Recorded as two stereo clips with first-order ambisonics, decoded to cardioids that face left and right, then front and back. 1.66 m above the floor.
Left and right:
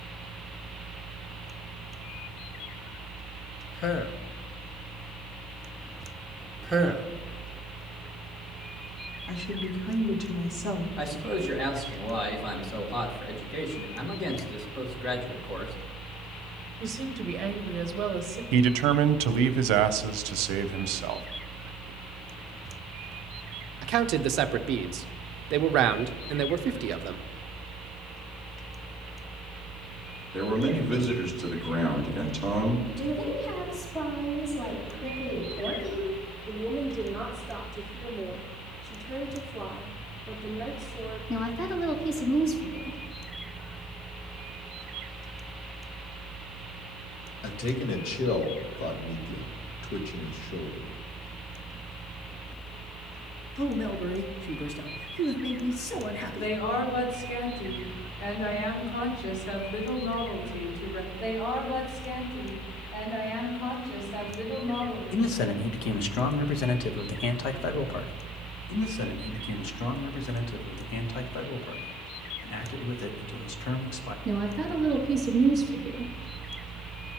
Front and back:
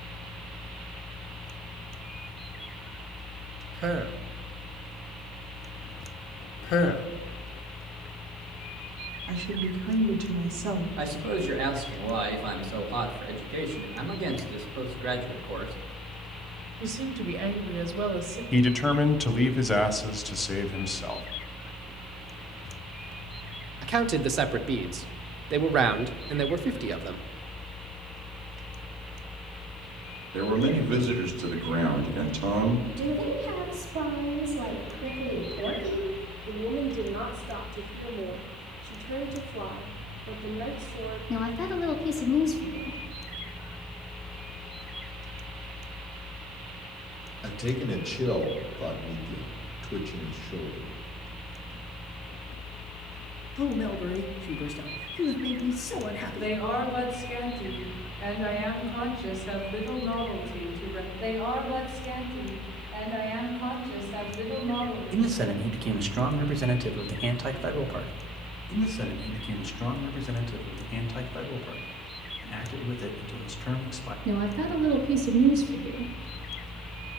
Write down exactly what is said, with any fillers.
pearl, pearl. I should be kinder to myself. I suppose you're asking why, if I'm so hot for education, I'm against this postgraduate course. You seem to be angry as well as sick. He determined to leave his asses to save himself. I counted the separate beads. They were round, and there were fifty of them. There were many visitors to the ground, and Tom... Do they have spines like prickly porky? The woman did not stop to hear more. She turned to fly, but the knight's sword... Now I've got a little piece of news for you. I've taken a chill, thought Miki, twitching his shoulder. Oh, Melbury, she burst out. You have made me so unhappy. They are but scanty, and I am conscious of little novelty to re- They are but scanty, and I am conscious of little novelty. In the Senate, he became a strong representative of the anti-federal party. In the Senate, he became a strong representative of the anti-federal party, and acted with it until his term expired. Now, I've got a little piece of news for you.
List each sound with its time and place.
3.7 s a man speaking: 135° left, 0.6 m
6.6 s a man speaking: 20° right, 0.7 m
9.3 s a woman speaking: 160° left, 1.7 m
11.0 s a man speaking: 155° left, 1.6 m
16.8 s a woman speaking: 145° right, 1.1 m
18.5 s a man speaking: 85° right, 0.6 m
23.8 s a man speaking: 125° right, 0.6 m
30.3 s a man speaking: 170° left, 1.7 m
33.0 s a woman speaking: 160° left, 3 m
36.5 s a woman speaking: 160° right, 3.5 m
41.3 s a woman speaking: 70° left, 2 m
47.4 s a man speaking: 95° left, 1.7 m
53.6 s a man speaking: 60° left, 2 m
56.4 s a woman speaking: 95° left, 3.5 m
61.2 s a woman speaking: 135° left, 4 m
65.1 s a man speaking: 120° left, 0.9 m
68.7 s a man speaking: 70° left, 1.3 m
74.2 s a woman speaking: 155° right, 2.5 m